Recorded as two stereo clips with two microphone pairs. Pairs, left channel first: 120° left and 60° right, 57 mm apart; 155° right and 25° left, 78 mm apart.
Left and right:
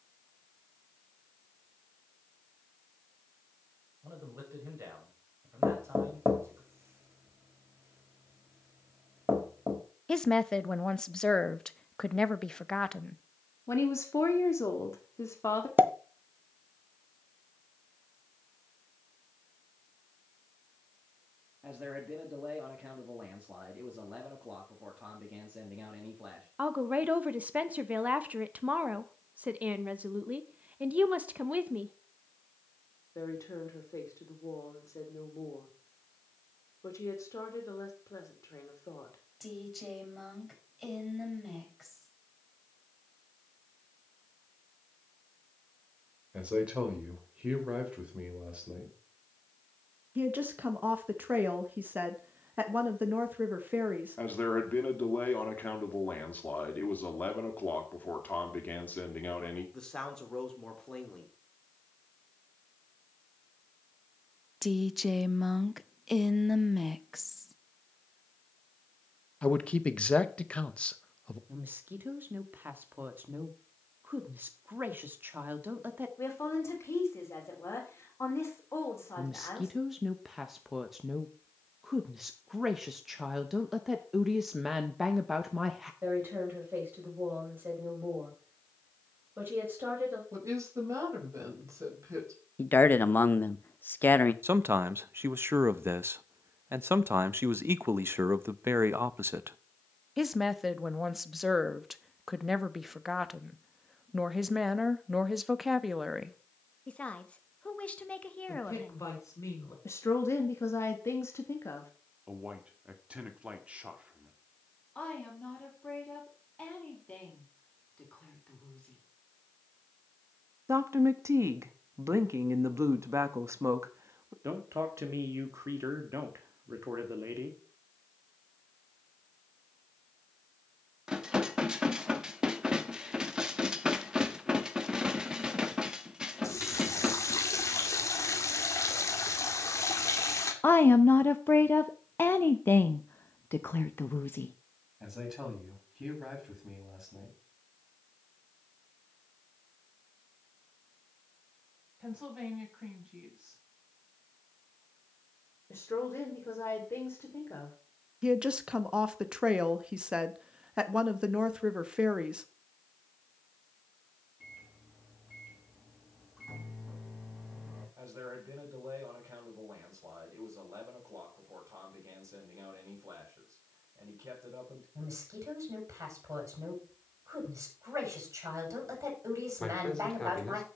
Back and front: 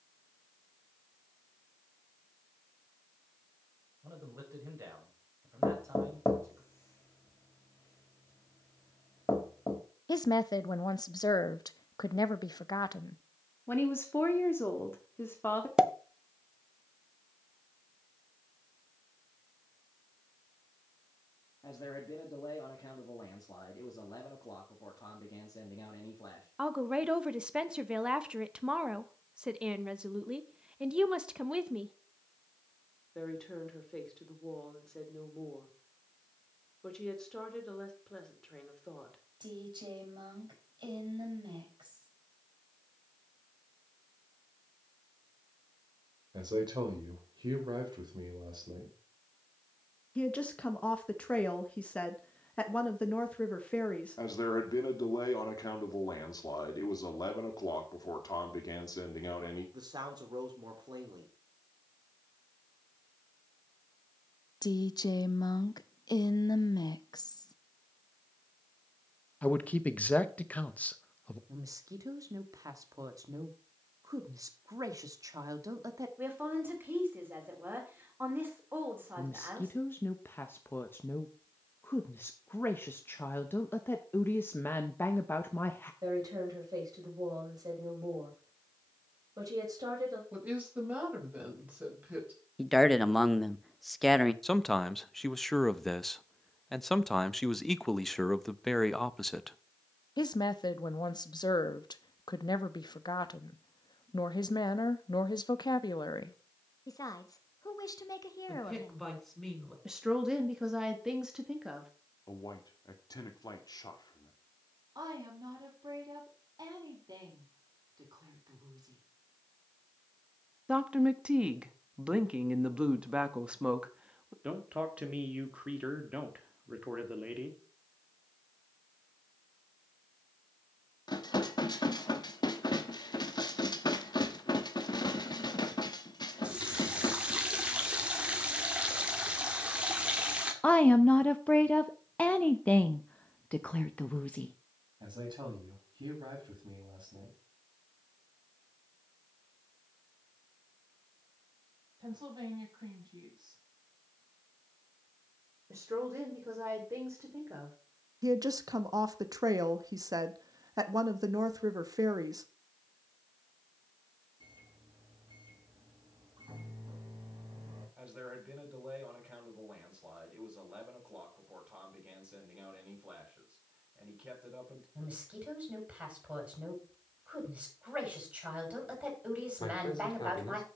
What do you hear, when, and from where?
4.0 s a man speaking: 30° right, 4.5 m
5.6 s knocking: 105° right, 3 m
10.1 s a woman speaking: 170° right, 0.6 m
13.7 s a woman speaking: 145° left, 1.4 m
15.8 s a pop: 50° right, 0.6 m
21.6 s a man speaking: 125° right, 2 m
26.6 s a woman speaking: 40° right, 0.9 m
33.1 s a woman speaking: 120° left, 2.5 m
39.4 s a woman speaking: 25° left, 5 m
46.3 s a man speaking: 5° left, 3 m
50.1 s a woman speaking: 90° right, 1.1 m
54.2 s a man speaking: 170° left, 2 m
59.7 s a man speaking: 40° left, 3 m
64.6 s a woman speaking: 150° right, 0.6 m
69.4 s a man speaking: 155° left, 0.7 m
71.5 s a woman speaking: 15° right, 1.4 m
76.2 s a woman speaking: 85° left, 3 m
79.2 s a woman speaking: 140° right, 0.9 m
86.0 s a woman speaking: 15° right, 5 m
90.3 s a woman speaking: 45° right, 4.5 m
92.6 s a man speaking: 110° left, 0.6 m
94.4 s a man speaking: 70° right, 0.5 m
100.2 s a woman speaking: 150° right, 0.8 m
106.9 s a woman speaking: straight behind, 1.2 m
108.5 s a man speaking: 115° left, 3.5 m
109.8 s a woman speaking: 105° left, 1.6 m
112.3 s a man speaking: 130° right, 1.7 m
115.0 s a woman speaking: 50° left, 3.5 m
120.7 s a woman speaking: 50° right, 1.0 m
124.4 s a man speaking: 50° right, 1.5 m
131.1 s dishes clattering: 140° right, 0.9 m
136.4 s a running tap: 100° left, 1.6 m
140.6 s a woman speaking: 135° left, 0.5 m
145.0 s a man speaking: 20° left, 5.5 m
152.0 s a woman speaking: 5° left, 5 m
155.7 s a woman speaking: 75° left, 2.5 m
158.2 s a woman speaking: 5° left, 1.0 m
164.4 s a microwave: 20° left, 5.5 m
168.0 s a man speaking: 50° right, 5 m
174.9 s a woman speaking: 45° right, 6 m
179.6 s a man speaking: 165° right, 2.5 m